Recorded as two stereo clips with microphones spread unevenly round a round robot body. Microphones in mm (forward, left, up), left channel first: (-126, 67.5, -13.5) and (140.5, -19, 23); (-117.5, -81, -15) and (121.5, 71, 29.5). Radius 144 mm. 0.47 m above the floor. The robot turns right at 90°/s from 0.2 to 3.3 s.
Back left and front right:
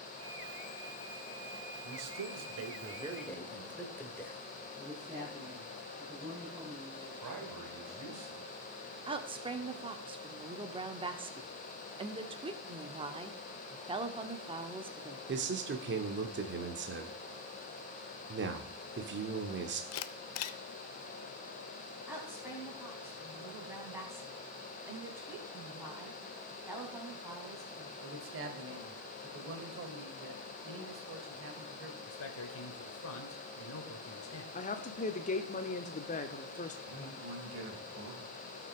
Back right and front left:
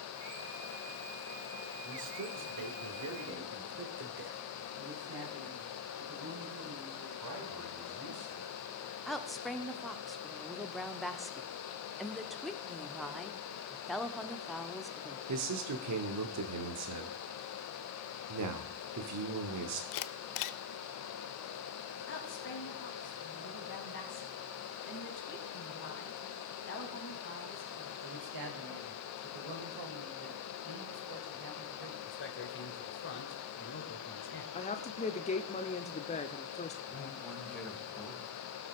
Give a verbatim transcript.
These students made the very day and clipped them down. What's happening? Bribery is useful. Out sprang the fox with a little brown basket, and in the twinkling of an eye, he fell upon the fowls of a... His sister came and looked at him and said, "Now, if you will miss..." Out sprang the fox with a little brown basket, and in the twinkling of an eye, he fell upon the fowls of a... What's happening? The woman told me that any misfortune happened to her. The inspector came to the front, and opened the tent. I have to pay the gate money into the bank on the first one.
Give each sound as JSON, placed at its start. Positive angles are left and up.
{"t": 1.8, "sound": "a man speaking", "azimuth_deg": -50, "distance_m": 1.8}
{"t": 4.8, "sound": "a man speaking", "azimuth_deg": 55, "distance_m": 8.5}
{"t": 7.2, "sound": "a man speaking", "azimuth_deg": 5, "distance_m": 4.0}
{"t": 9.1, "sound": "a woman speaking", "azimuth_deg": -80, "distance_m": 0.9}
{"t": 15.3, "sound": "a man speaking", "azimuth_deg": 25, "distance_m": 1.0}
{"t": 19.9, "sound": "a camera shutter", "azimuth_deg": -165, "distance_m": 0.6}
{"t": 22.1, "sound": "a woman speaking", "azimuth_deg": -100, "distance_m": 4.0}
{"t": 28.0, "sound": "a man speaking", "azimuth_deg": 30, "distance_m": 2.0}
{"t": 32.0, "sound": "a man speaking", "azimuth_deg": -175, "distance_m": 1.8}
{"t": 34.5, "sound": "a woman speaking", "azimuth_deg": -175, "distance_m": 0.8}
{"t": 36.9, "sound": "a man speaking", "azimuth_deg": -65, "distance_m": 3.0}